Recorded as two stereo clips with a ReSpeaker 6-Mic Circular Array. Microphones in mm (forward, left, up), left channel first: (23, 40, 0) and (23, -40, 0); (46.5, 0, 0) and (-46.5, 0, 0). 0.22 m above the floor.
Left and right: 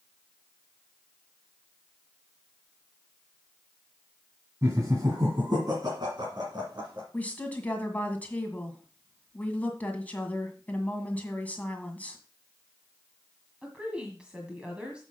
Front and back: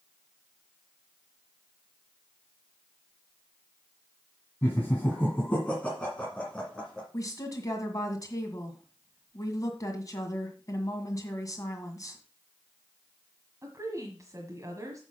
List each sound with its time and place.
4.6 s laughter: 55° right, 2 m; by 7.0 s 90° right, 3.5 m
7.1 s a woman speaking: 30° left, 1.9 m
13.6 s a woman speaking: 160° right, 1.5 m